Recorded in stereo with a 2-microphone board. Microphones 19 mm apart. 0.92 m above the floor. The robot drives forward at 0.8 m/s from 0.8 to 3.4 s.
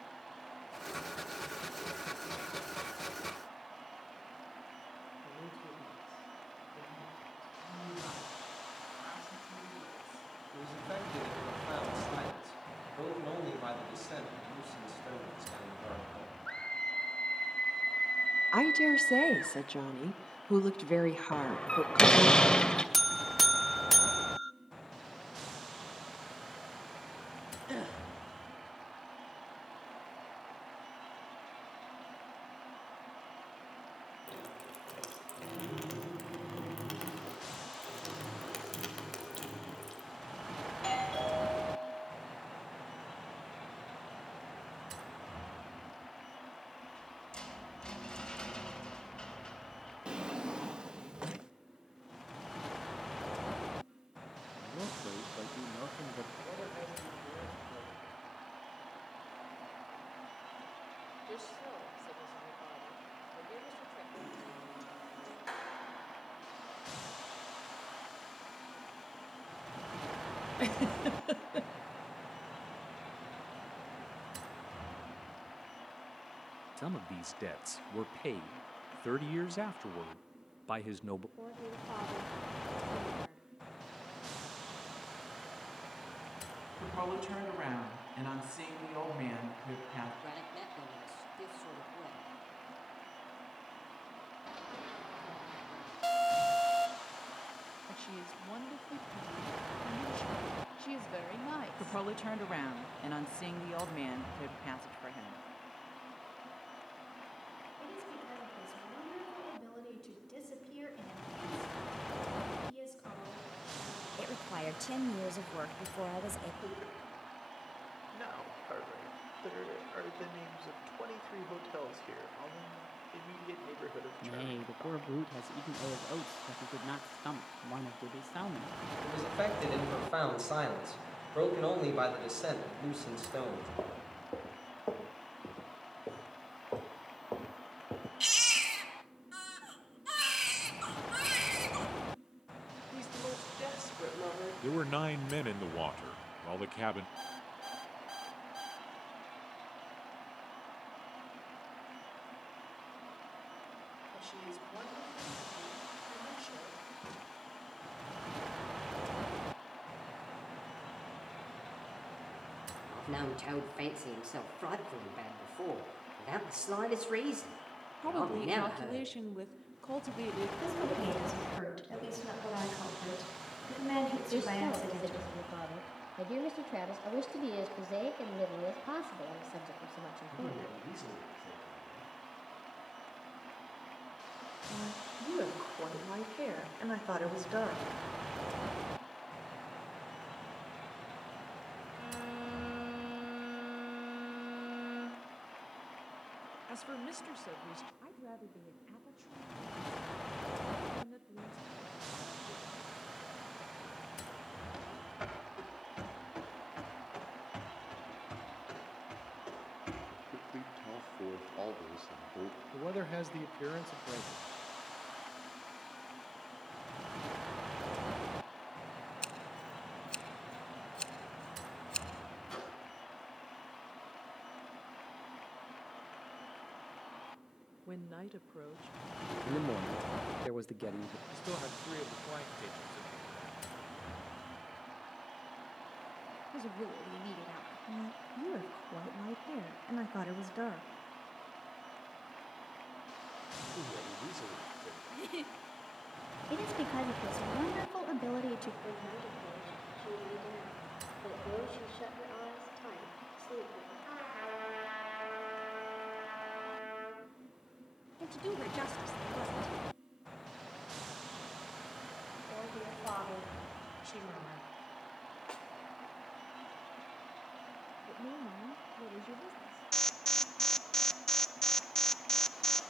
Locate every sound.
5.2 s a man speaking: 15° left (ahead or behind), 3.5 m
7.6 s a woman speaking: 40° right (ahead or behind), 9.5 m
10.5 s a man speaking: 15° right (ahead or behind), 7 m
16.5 s a scream: 70° left (ahead or behind), 2.5 m
18.5 s a woman speaking: 60° left (ahead or behind), 1.2 m
21.3 s a door slam: 60° left (ahead or behind), 2.5 m
22.9 s a buzzer: centre (ahead or behind), 0.8 m
27.7 s a gasp: 50° right (ahead or behind), 2.0 m
34.3 s dripping: 10° left (ahead or behind), 4.5 m
40.7 s a doorbell: 25° left (ahead or behind), 5.5 m
46.8 s a rattle: 55° left (ahead or behind), 4.5 m
50.0 s a drawer: 60° right (ahead or behind), 0.6 m
54.6 s a man speaking: 75° right (ahead or behind), 1.2 m
56.4 s a man speaking: 75° right (ahead or behind), 5 m
61.3 s a woman speaking: 15° left (ahead or behind), 2.5 m
64.1 s a guitar: 5° right (ahead or behind), 4.5 m
65.5 s a clap: 15° left (ahead or behind), 5 m
70.6 s a giggle: 55° left (ahead or behind), 1.0 m
76.8 s a man speaking: centre (ahead or behind), 0.6 m
81.4 s a woman speaking: 75° right (ahead or behind), 3 m
86.8 s a woman speaking: 70° right (ahead or behind), 7.5 m
90.2 s a man speaking: 5° right (ahead or behind), 3 m
94.5 s running footsteps: 35° right (ahead or behind), 5 m; by 95.9 s 55° right (ahead or behind), 5 m
96.0 s an alarm: 5° right (ahead or behind), 1.2 m
97.9 s a woman speaking: 75° left (ahead or behind), 1.1 m
101.8 s a woman speaking: 55° left (ahead or behind), 0.9 m
107.8 s a woman speaking: 20° left (ahead or behind), 6 m
114.2 s a woman speaking: 10° left (ahead or behind), 0.9 m
116.6 s laughter: 5° left (ahead or behind), 4.5 m
118.1 s a man speaking: 60° right (ahead or behind), 2.5 m
124.2 s a man speaking: 5° left (ahead or behind), 0.7 m
129.0 s a man speaking: 45° right (ahead or behind), 5 m
133.8 s footsteps: 70° left (ahead or behind), 3.5 m; by 138.1 s 20° right (ahead or behind), 1.8 m
138.2 s a baby crying: 25° right (ahead or behind), 3.5 m
142.9 s a woman speaking: 50° right (ahead or behind), 3.5 m
144.6 s a man speaking: 15° right (ahead or behind), 0.5 m
147.2 s an alarm clock: 35° right (ahead or behind), 1.0 m
154.1 s a woman speaking: 25° right (ahead or behind), 5 m
157.0 s a crack: 15° left (ahead or behind), 1.1 m
162.9 s a man speaking: 75° right (ahead or behind), 3 m
168.0 s a woman speaking: 5° right (ahead or behind), 1.5 m
170.6 s a woman speaking: 5° left (ahead or behind), 8 m
174.3 s a woman speaking: 55° right (ahead or behind), 1.8 m
180.3 s a man speaking: 35° right (ahead or behind), 7.5 m
184.7 s a woman speaking: 60° right (ahead or behind), 3.5 m
191.9 s a violin: 75° right (ahead or behind), 2.5 m
196.7 s a woman speaking: 15° left (ahead or behind), 1.2 m
198.0 s a woman speaking: 15° right (ahead or behind), 1.1 m
204.7 s running footsteps: 45° right (ahead or behind), 7.5 m; by 210.0 s 75° right (ahead or behind), 12 m
210.1 s a man speaking: 60° right (ahead or behind), 1.7 m
212.7 s a man speaking: 10° left (ahead or behind), 1.0 m
219.2 s scissors: 70° left (ahead or behind), 1.8 m
222.5 s a microwave: 25° left (ahead or behind), 7.5 m
227.9 s a woman speaking: 60° right (ahead or behind), 0.6 m
229.4 s a man speaking: 25° left (ahead or behind), 0.6 m
231.3 s a man speaking: 10° left (ahead or behind), 1.1 m
236.5 s a woman speaking: 65° left (ahead or behind), 1.4 m
237.9 s a woman speaking: 10° left (ahead or behind), 1.2 m
243.7 s a man speaking: 30° right (ahead or behind), 3 m
245.1 s a giggle: 25° right (ahead or behind), 1.3 m
246.5 s a woman speaking: 60° left (ahead or behind), 1.5 m
248.8 s a woman speaking: 75° left (ahead or behind), 3.5 m
254.1 s a trumpet: 85° right, 9.5 m
258.2 s a woman speaking: 40° left (ahead or behind), 1.5 m
262.5 s a woman speaking: centre (ahead or behind), 4.5 m
265.5 s a snare drum: 55° left (ahead or behind), 3 m
268.1 s a woman speaking: 50° right (ahead or behind), 1.0 m
269.9 s an alarm: 40° left (ahead or behind), 1.1 m